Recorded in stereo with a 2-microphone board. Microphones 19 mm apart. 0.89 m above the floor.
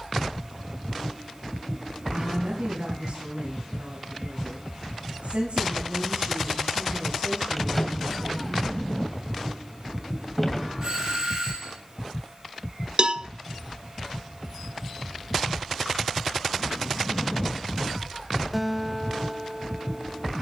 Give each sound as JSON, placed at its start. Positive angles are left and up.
{"t": 2.1, "sound": "a woman speaking", "side_deg": -85, "distance_m": 6.5}
{"t": 7.6, "sound": "a drawer", "side_deg": 5, "distance_m": 3.0}
{"t": 10.8, "sound": "a doorbell", "side_deg": -35, "distance_m": 9.0}
{"t": 13.0, "sound": "a cowbell", "side_deg": -50, "distance_m": 0.6}
{"t": 18.5, "sound": "a guitar", "side_deg": -5, "distance_m": 1.3}